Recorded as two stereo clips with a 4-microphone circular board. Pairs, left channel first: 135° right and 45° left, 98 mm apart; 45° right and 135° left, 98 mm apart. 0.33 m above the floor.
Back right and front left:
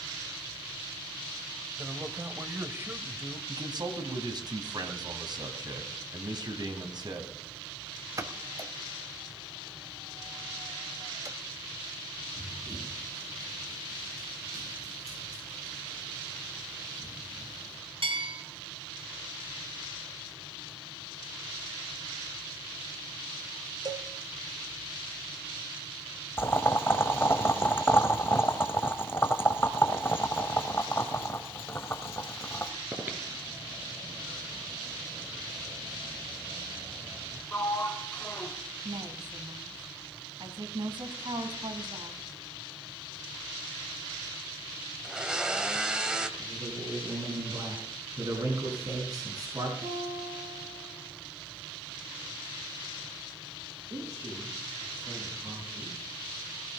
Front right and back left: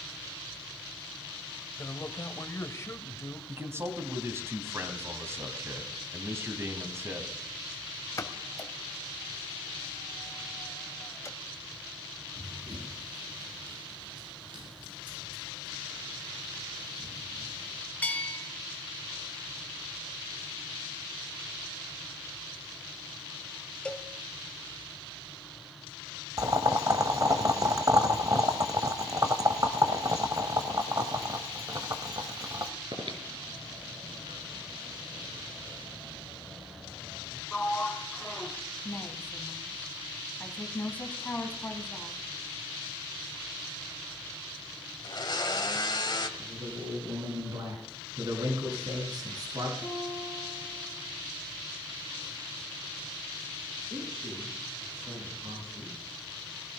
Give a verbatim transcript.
Gonna look out what you're shooting to. He consulted with his two friends on the subject, and Mister Damon said, No, Simon. I take no such coward's part as that. The old woman in black, with a wrinkled face and sparkling. Each day, for the coffee,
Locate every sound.
1.8 s a man speaking: 5° right, 1.4 m
3.5 s a man speaking: 75° left, 2.5 m
8.2 s a pop: straight ahead, 1.1 m
12.3 s running footsteps: 105° left, 9 m; by 17.8 s 90° left, 7.5 m
18.0 s a bell: 30° left, 1.9 m
23.9 s a cowbell: 30° left, 1.0 m
26.4 s boiling: 170° left, 1.1 m
32.9 s breathing: 115° left, 3.5 m
37.5 s a sliding door: 110° right, 1.3 m
38.9 s a woman speaking: 25° left, 2.5 m
45.0 s a blender: 35° right, 1.4 m
46.4 s a man speaking: 95° left, 4.5 m
49.8 s a guitar: 50° left, 7 m
53.9 s a woman speaking: 95° left, 8 m